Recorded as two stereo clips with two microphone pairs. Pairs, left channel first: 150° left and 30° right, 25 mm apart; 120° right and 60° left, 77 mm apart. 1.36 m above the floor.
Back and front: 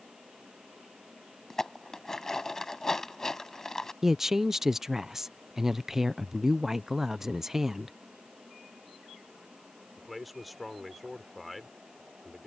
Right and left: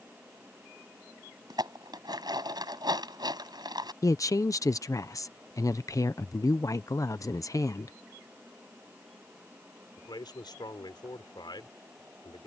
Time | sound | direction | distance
1.5 | dishes clattering | 75° left | ?
4.0 | a woman speaking | 95° right | ?
10.0 | a man speaking | 120° right | ?